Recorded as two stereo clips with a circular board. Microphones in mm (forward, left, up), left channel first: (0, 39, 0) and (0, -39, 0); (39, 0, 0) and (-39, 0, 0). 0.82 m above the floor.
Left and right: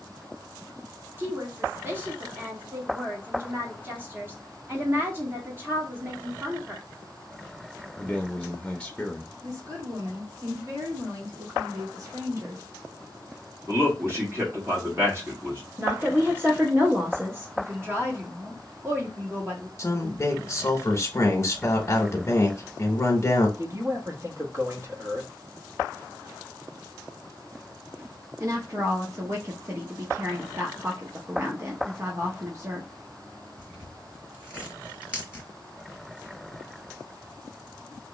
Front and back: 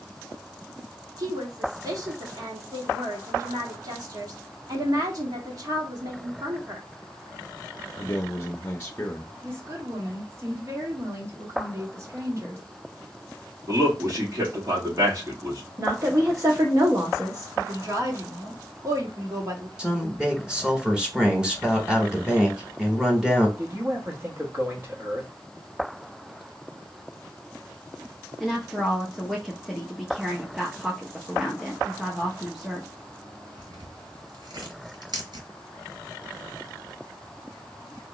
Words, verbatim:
He was suspicious of Anne's big words and dramatic gestures, and imagined that the child was making fun of her. Adele was in high spirits. This good woman seemed very willing to accommodate the strangers. The look was she kept up by the basket was... Not that we have suffered no losses. You can drive, you know, or you can go by the... Some big sulfur springs spout out of the bank and run down. Did you ever think of going to Earth? And after all, it's a wicked city to be carrying a fat pocketbook around in, as I've often observed.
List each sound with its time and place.
1.2 s a woman speaking: 150° right, 1.5 m
8.0 s a man speaking: 20° left, 0.6 m
9.4 s a woman speaking: 130° right, 1.9 m
13.7 s a man speaking: 140° right, 1.8 m
15.8 s a woman speaking: 145° right, 1.2 m
17.6 s a woman speaking: 145° right, 1.5 m
19.8 s a man speaking: 110° left, 1.1 m
23.6 s a man speaking: 130° right, 1.3 m
28.4 s a woman speaking: 95° right, 0.7 m
33.6 s tearing paper: 165° right, 1.9 m